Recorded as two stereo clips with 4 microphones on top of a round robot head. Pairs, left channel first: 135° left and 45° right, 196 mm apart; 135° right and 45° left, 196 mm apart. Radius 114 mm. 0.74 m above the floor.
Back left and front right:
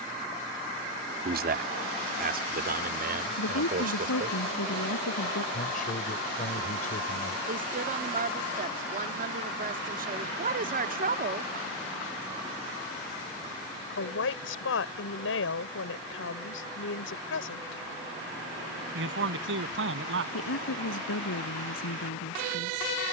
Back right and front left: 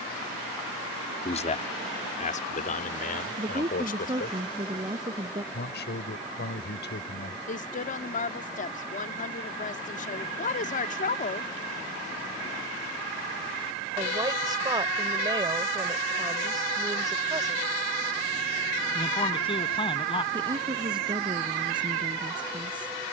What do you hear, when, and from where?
1.2 s a man speaking: 80° right; by 4.3 s 90° right
3.4 s a woman speaking: 115° left
5.5 s a man speaking: 175° right
7.5 s a woman speaking: 90° right
14.0 s a woman speaking: 115° left
18.9 s a man speaking: 70° right
20.3 s a woman speaking: 110° left